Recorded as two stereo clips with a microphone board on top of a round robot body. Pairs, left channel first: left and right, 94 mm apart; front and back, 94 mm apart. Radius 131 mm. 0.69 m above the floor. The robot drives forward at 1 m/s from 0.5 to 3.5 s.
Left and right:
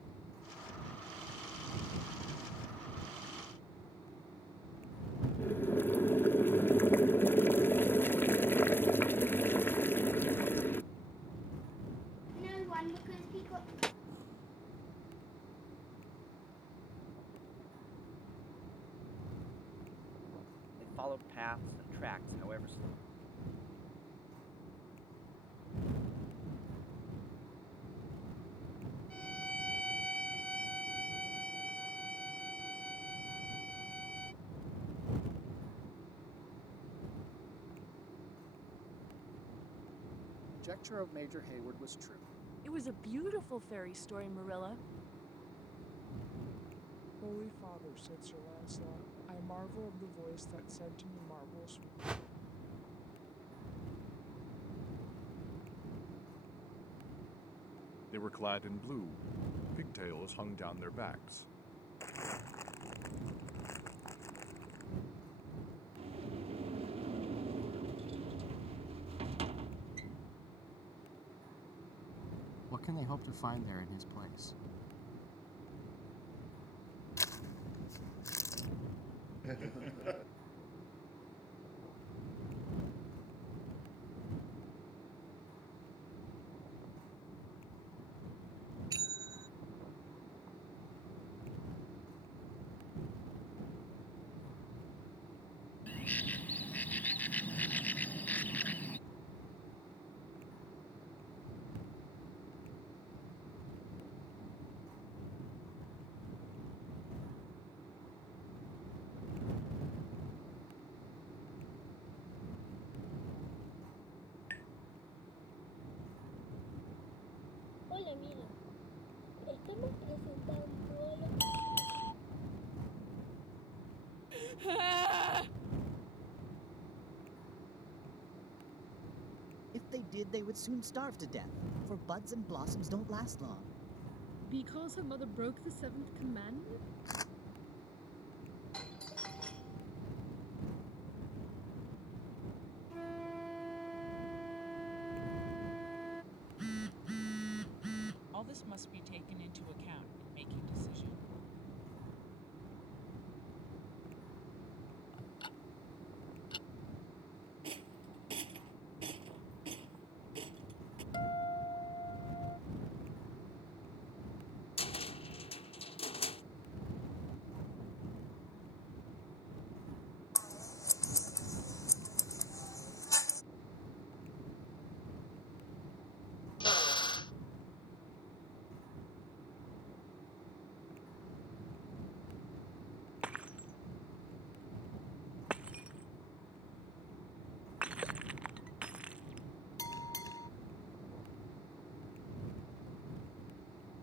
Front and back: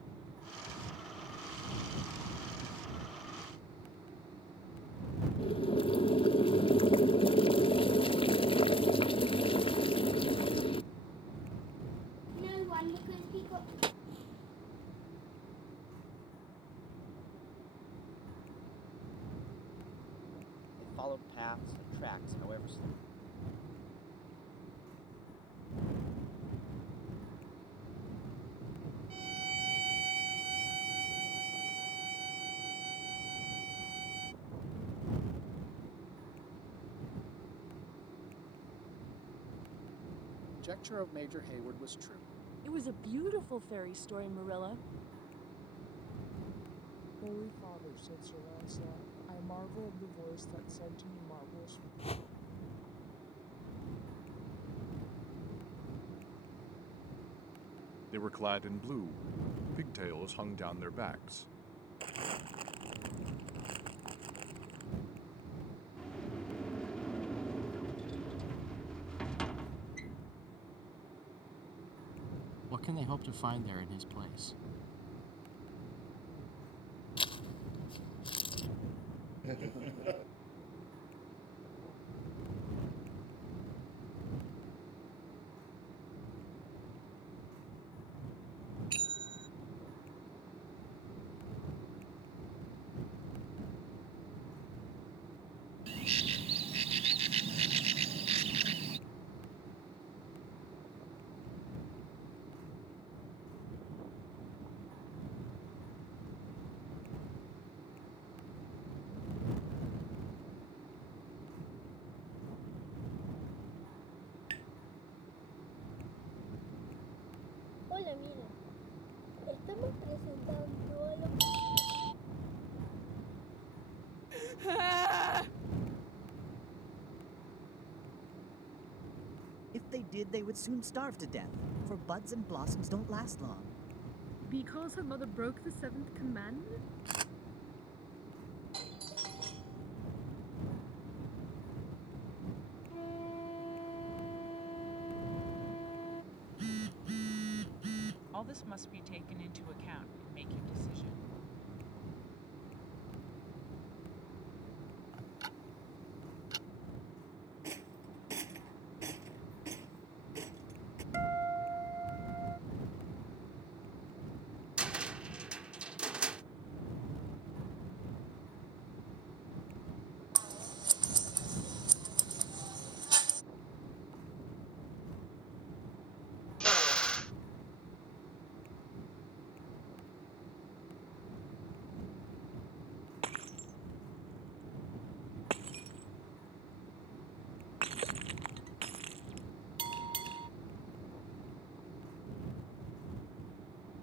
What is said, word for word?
Followed paths and tracks, however slow. Conjecture of Major Hayward was true. It was a beautiful fairy story, Marilla. Holy Father, said Sir Lancelot, I marvel of the voice that said to me marvels. They were clad in blue. Pigtails hung down their backs. What can they hope to find there in his place? Hola, mira, estamos presentando a los... If they did, they would soon starve to death, for buds and blossoms don't last long. Because her mother broke the seventh commandment? All this must be taken into account in making a decision.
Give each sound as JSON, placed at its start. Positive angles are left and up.
{"t": 5.4, "sound": "boiling", "azimuth_deg": 20}
{"t": 12.3, "sound": "a child speaking", "azimuth_deg": 175}
{"t": 14.0, "sound": "an explosion", "azimuth_deg": -155}
{"t": 20.8, "sound": "a man speaking", "azimuth_deg": -20}
{"t": 29.1, "sound": "a violin", "azimuth_deg": 170}
{"t": 40.5, "sound": "a man speaking", "azimuth_deg": -140}
{"t": 42.6, "sound": "a woman speaking", "azimuth_deg": 180}
{"t": 47.2, "sound": "a woman speaking", "azimuth_deg": 5}
{"t": 52.0, "sound": "a whoosh", "azimuth_deg": -10}
{"t": 58.1, "sound": "a man speaking", "azimuth_deg": 140}
{"t": 62.0, "sound": "crumpling", "azimuth_deg": 155}
{"t": 66.0, "sound": "a sliding door", "azimuth_deg": -80}
{"t": 72.7, "sound": "a man speaking", "azimuth_deg": 145}
{"t": 77.2, "sound": "a zipper", "azimuth_deg": 30}
{"t": 79.4, "sound": "laughter", "azimuth_deg": 175}
{"t": 88.9, "sound": "a bell", "azimuth_deg": -140}
{"t": 95.9, "sound": "a bird", "azimuth_deg": 165}
{"t": 114.5, "sound": "tapping", "azimuth_deg": 160}
{"t": 117.9, "sound": "a child speaking", "azimuth_deg": 125}
{"t": 121.4, "sound": "a bell", "azimuth_deg": 160}
{"t": 124.3, "sound": "a gasp", "azimuth_deg": -125}
{"t": 129.7, "sound": "a man speaking", "azimuth_deg": -125}
{"t": 134.4, "sound": "a woman speaking", "azimuth_deg": -105}
{"t": 137.1, "sound": "a camera shutter", "azimuth_deg": 145}
{"t": 138.7, "sound": "a doorbell", "azimuth_deg": 170}
{"t": 142.9, "sound": "a flute", "azimuth_deg": 0}
{"t": 146.3, "sound": "a phone buzzing", "azimuth_deg": -175}
{"t": 148.3, "sound": "a woman speaking", "azimuth_deg": -100}
{"t": 155.1, "sound": "ticking", "azimuth_deg": 130}
{"t": 157.6, "sound": "a rattle", "azimuth_deg": -120}
{"t": 161.1, "sound": "a guitar", "azimuth_deg": 120}
{"t": 164.8, "sound": "a cupboard door", "azimuth_deg": 100}
{"t": 170.3, "sound": "scissors", "azimuth_deg": 145}
{"t": 176.6, "sound": "a drill", "azimuth_deg": 80}
{"t": 183.2, "sound": "breaking glass", "azimuth_deg": -165}
{"t": 189.8, "sound": "a bell", "azimuth_deg": 145}